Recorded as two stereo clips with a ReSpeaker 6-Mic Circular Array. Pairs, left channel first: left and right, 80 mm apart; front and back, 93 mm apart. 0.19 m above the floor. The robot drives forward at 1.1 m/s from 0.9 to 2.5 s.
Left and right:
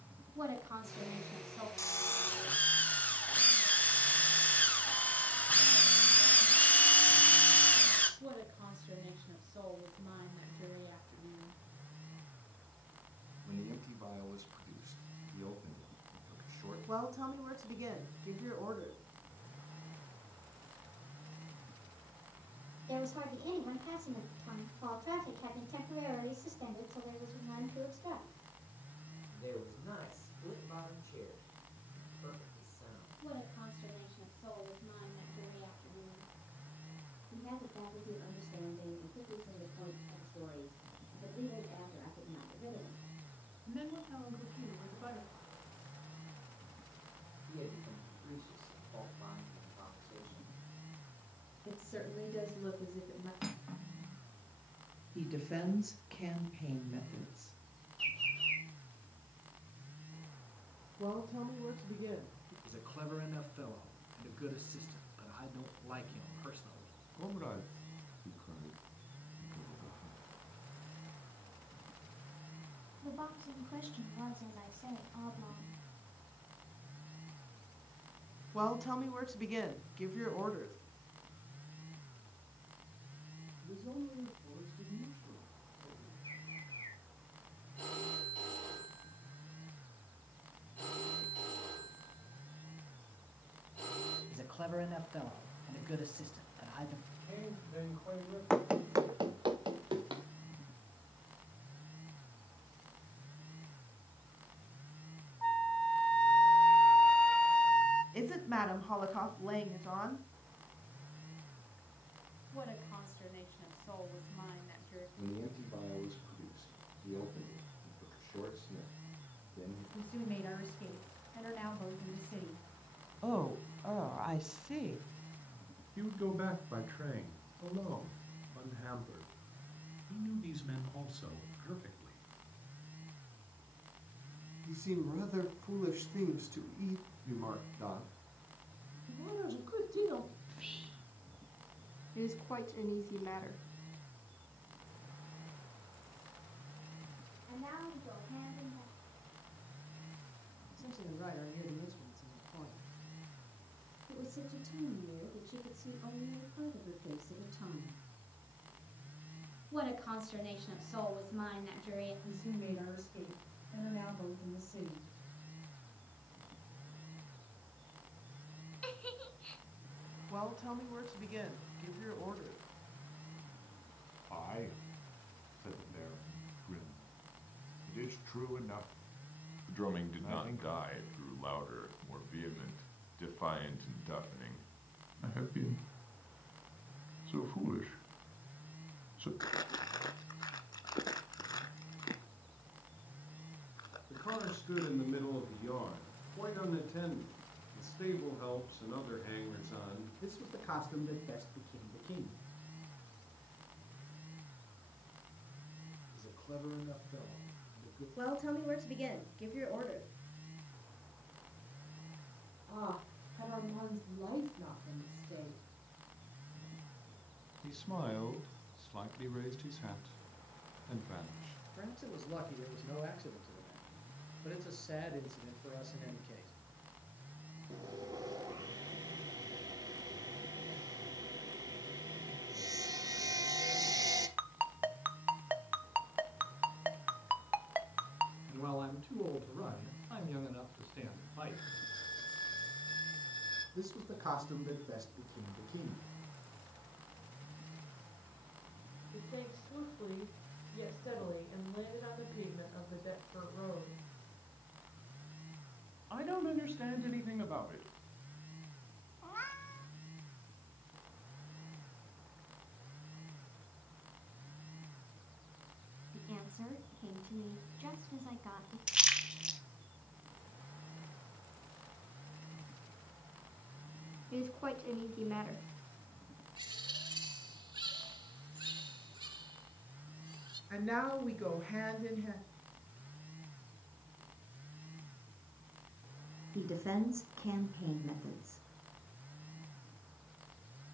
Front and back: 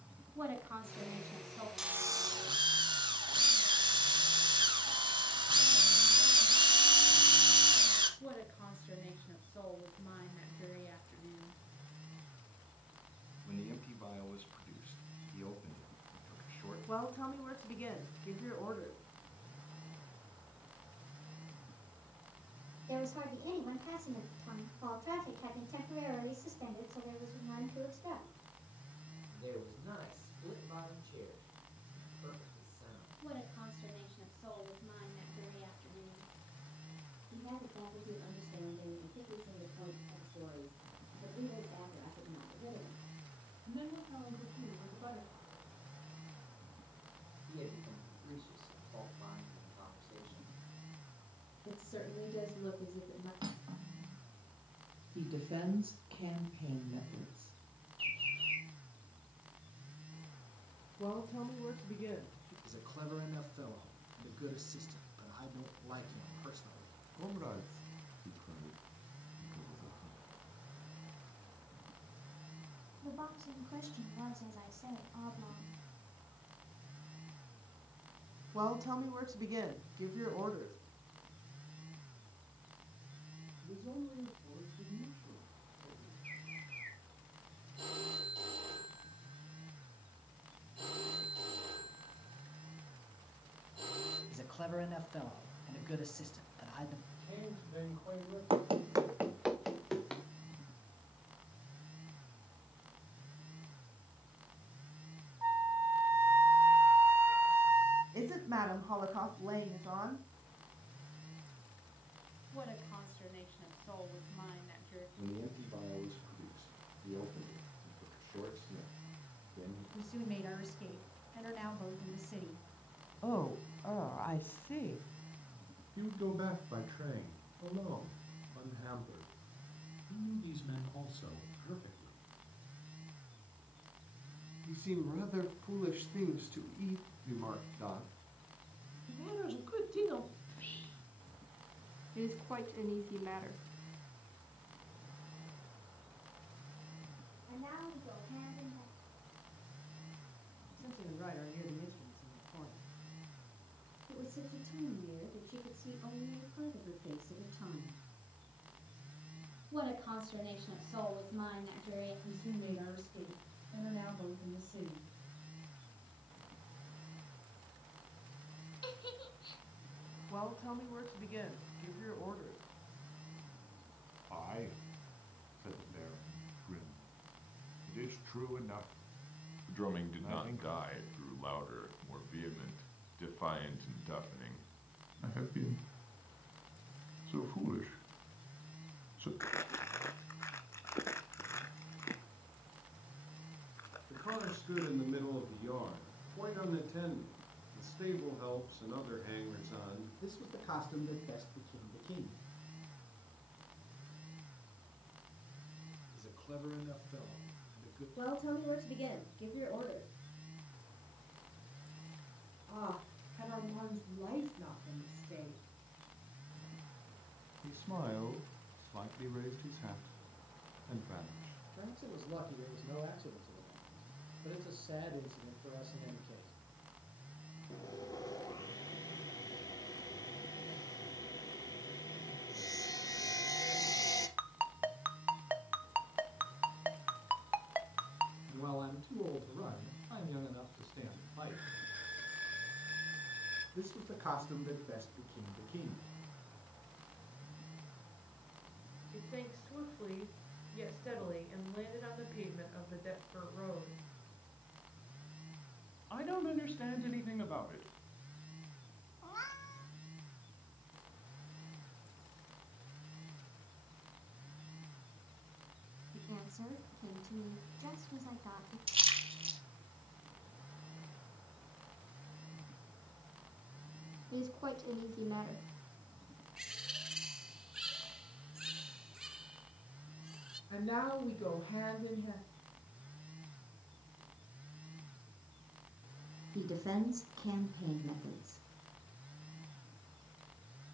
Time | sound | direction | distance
0.3 | a woman speaking | 120° right | 2 m
1.8 | a drill | 95° left | 0.5 m
8.2 | a woman speaking | 65° right | 2.5 m
13.4 | a man speaking | 65° right | 2 m
16.9 | a woman speaking | 65° right | 1.8 m
22.9 | a woman speaking | 130° right | 5 m
29.3 | a man speaking | 140° left | 6 m
33.2 | a woman speaking | 80° left | 2.5 m
37.3 | a woman speaking | 165° left | 3 m
43.7 | a woman speaking | 165° right | 3 m
47.5 | a man speaking | 145° right | 5.5 m
51.6 | a woman speaking | 25° left | 2.5 m
53.4 | cutlery clinking | 175° right | 1.1 m
55.1 | a woman speaking | straight behind | 3.5 m
58.0 | a bird | 170° left | 2 m
61.0 | a woman speaking | 60° right | 4 m
62.6 | a man speaking | 155° right | 1.6 m
67.2 | a man speaking | 150° left | 1.5 m
73.0 | a woman speaking | 140° right | 1.9 m
78.5 | a woman speaking | straight behind | 1.2 m
83.6 | a man speaking | 135° right | 4 m
86.2 | a bird | 70° left | 2.5 m
87.8 | a phone ringing | 160° left | 5 m
94.3 | a man speaking | 70° right | 1.0 m
97.1 | a man speaking | 145° right | 6 m
98.5 | running footsteps | 170° left | 0.7 m
105.4 | a flute | 150° left | 0.5 m
108.1 | a woman speaking | 170° left | 1.2 m
112.5 | a woman speaking | 55° left | 1.7 m
115.2 | a man speaking | 140° left | 4.5 m
119.9 | a woman speaking | 80° left | 1.4 m
123.2 | a woman speaking | 20° right | 1.0 m
126.0 | a man speaking | 150° right | 2.5 m
130.1 | a man speaking | 10° right | 3 m
134.7 | a man speaking | 120° right | 1.8 m
139.1 | a man speaking | 100° right | 2 m
140.5 | whispering | 20° right | 1.1 m
142.2 | a woman speaking | 120° left | 1.3 m
147.5 | a woman speaking | 160° right | 5.5 m
150.8 | a man speaking | 60° left | 1.7 m
154.1 | a woman speaking | 120° right | 2 m
159.7 | a woman speaking | 175° right | 3 m
162.2 | a woman speaking | 145° left | 5.5 m
168.8 | a giggle | 15° left | 0.9 m
170.3 | a woman speaking | 30° right | 1.2 m
174.3 | a man speaking | 125° left | 1.6 m
179.7 | a man speaking | 50° left | 1.2 m
185.2 | a man speaking | 140° right | 1.3 m
189.4 | crumpling | 60° left | 0.6 m
194.1 | a man speaking | 135° left | 2.5 m
200.2 | a man speaking | 30° left | 2.5 m
206.1 | a man speaking | 95° left | 2.5 m
208.2 | a woman speaking | straight ahead | 3 m
212.7 | a woman speaking | 115° right | 4 m
217.6 | a man speaking | 165° left | 1.1 m
221.8 | a man speaking | 175° left | 3 m
227.7 | sawing | 50° right | 0.8 m
234.4 | a ringtone | 130° right | 0.5 m
238.5 | a man speaking | 150° right | 2.5 m
241.5 | a violin | 105° left | 1.0 m
243.8 | a man speaking | 120° right | 2.5 m
249.1 | a woman speaking | 80° left | 3.5 m
256.1 | a woman speaking | 55° right | 1.7 m
259.2 | a cat meowing | 35° left | 1.0 m
266.1 | a woman speaking | 145° right | 1.6 m
268.9 | a splash | 170° right | 1.0 m
274.3 | a woman speaking | 155° right | 1.6 m
276.6 | a bird | 95° right | 0.5 m
280.7 | a woman speaking | 5° right | 3 m
286.6 | a woman speaking | 140° right | 1.9 m